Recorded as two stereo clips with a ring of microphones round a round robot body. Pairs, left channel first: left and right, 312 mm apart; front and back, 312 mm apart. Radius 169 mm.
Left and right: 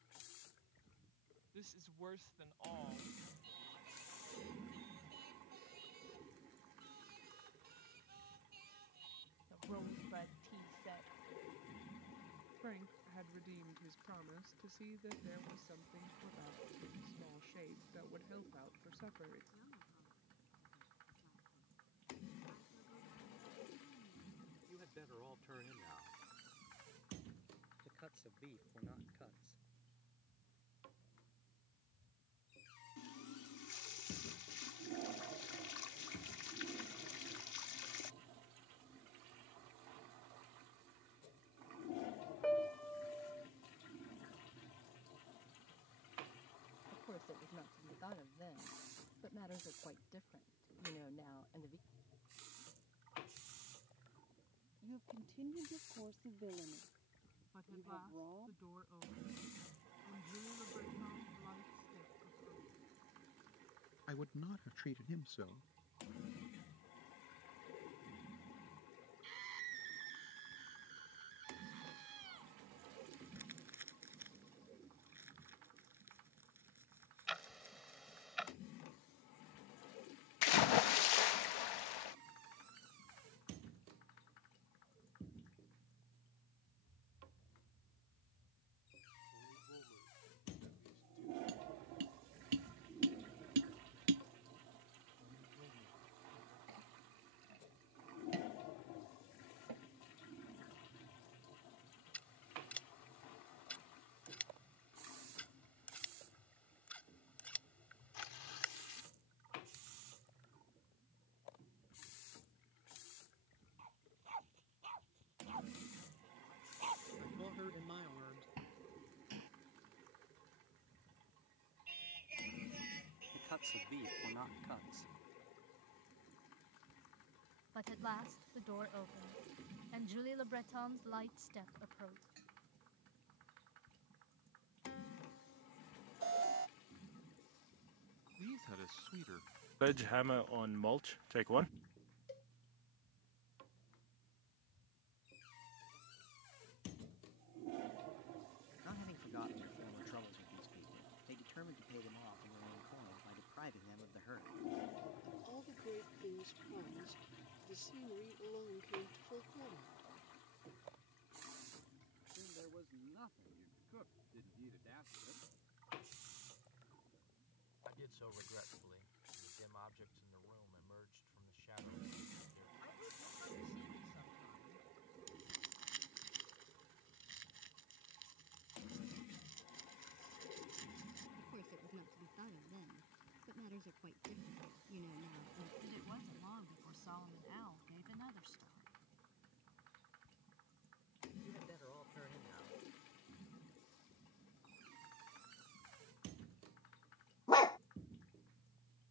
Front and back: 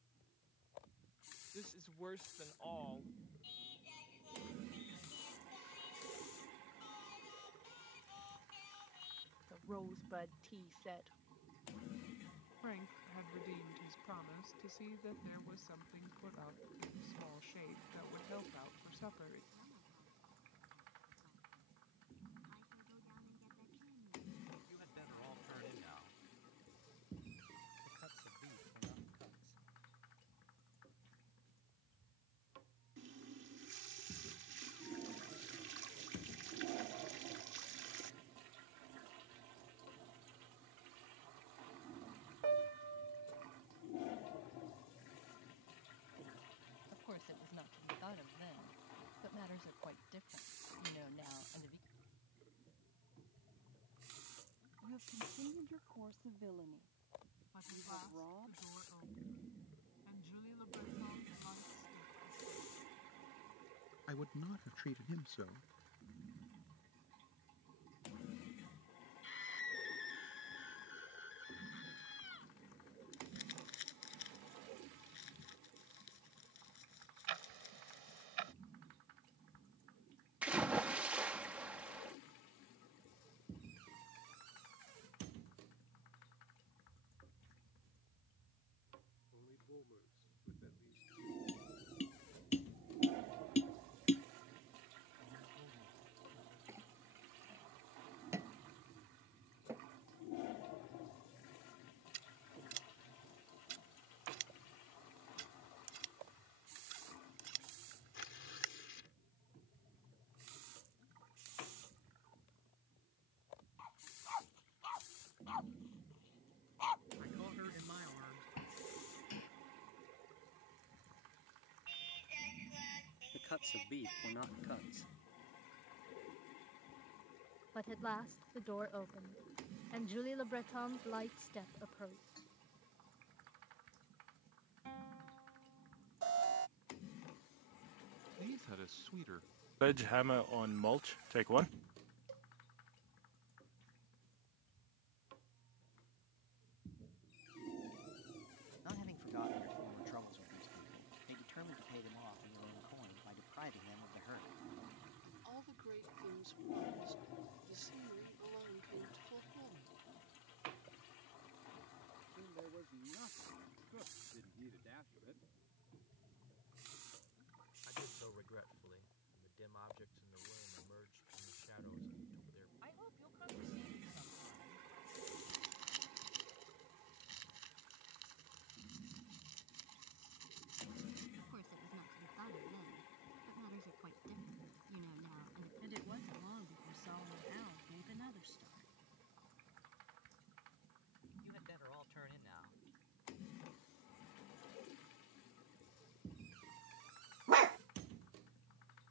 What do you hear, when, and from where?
1.5 s a woman speaking: 85° right
3.4 s singing: 25° right
9.5 s a woman speaking: 90° right
12.6 s a woman speaking: 30° right
19.5 s a woman speaking: 140° left
24.7 s a man speaking: 5° right
27.9 s a man speaking: 175° right
33.0 s a running tap: 120° left
42.4 s a piano: 175° left
46.9 s a woman speaking: 10° left
50.8 s dripping: 170° right
54.8 s a woman speaking: 160° right
57.5 s a woman speaking: 5° right
64.1 s a man speaking: 45° left
69.2 s a scream: 50° right
73.1 s crumpling: 5° right
77.3 s ticking: straight behind
80.4 s a splash: 95° left
86.9 s an explosion: 150° right
89.3 s a man speaking: 55° left
91.5 s tapping: 70° right
95.2 s a man speaking: 145° right
96.7 s a clink: 100° right
102.1 s scissors: 175° left
108.1 s tearing paper: 60° left
113.8 s a dog barking: 20° right
117.2 s a man speaking: 165° right
118.6 s a door slam: 40° right
121.9 s singing: 150° right
123.3 s a man speaking: 50° right
127.8 s a woman speaking: 85° right
132.4 s dishes clattering: 75° right
134.8 s a guitar: 140° left
136.2 s an alarm: 140° right
138.4 s a man speaking: 135° right
139.8 s hammering: 135° right
142.3 s a cowbell: 150° left
148.8 s a man speaking: 40° left
155.2 s a woman speaking: 155° left
162.2 s a man speaking: 130° right
167.9 s a man speaking: 55° left
172.8 s a woman speaking: 145° left
175.3 s crumpling: 140° right
181.4 s a woman speaking: 155° right
185.8 s a woman speaking: 125° right
191.4 s a man speaking: 5° left
197.5 s a dog barking: 160° left